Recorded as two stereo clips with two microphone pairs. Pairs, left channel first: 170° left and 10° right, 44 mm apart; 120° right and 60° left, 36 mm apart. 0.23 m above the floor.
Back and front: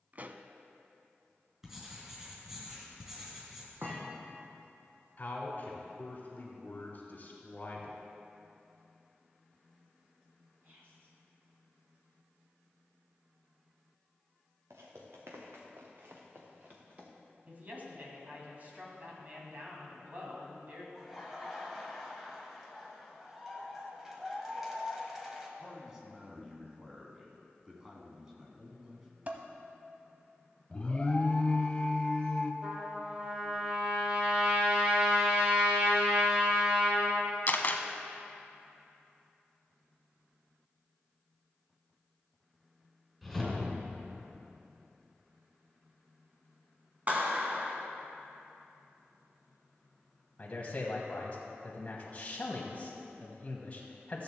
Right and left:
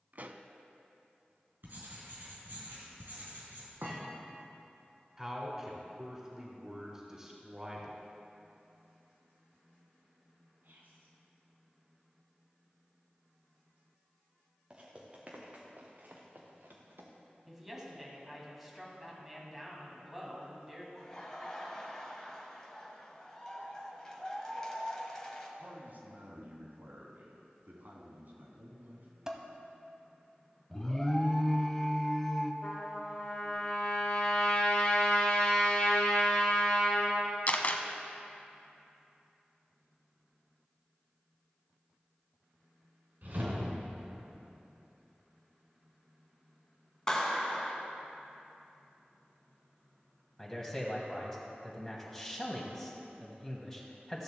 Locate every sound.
0.1 s a pop: 35° left, 0.6 m
1.6 s writing: 65° left, 3.5 m
3.8 s a thud: 30° left, 2.5 m
5.2 s a man speaking: 135° left, 1.5 m
10.6 s whispering: 30° left, 3.5 m
14.7 s footsteps: 5° right, 2.5 m; by 17.1 s 50° left, 2 m
17.5 s a woman speaking: 20° right, 2.0 m
20.9 s laughter: 75° right, 1.5 m
25.6 s a man speaking: 60° left, 2 m
29.3 s dishes clattering: straight ahead, 0.9 m
30.7 s an alarm: 170° left, 0.6 m
32.6 s a trumpet: 75° right, 3.5 m
37.5 s a camera shutter: 155° right, 0.7 m
43.2 s a whoosh: 70° left, 2.5 m
47.1 s a clap: 55° right, 1.7 m
50.4 s a man speaking: 175° left, 1.2 m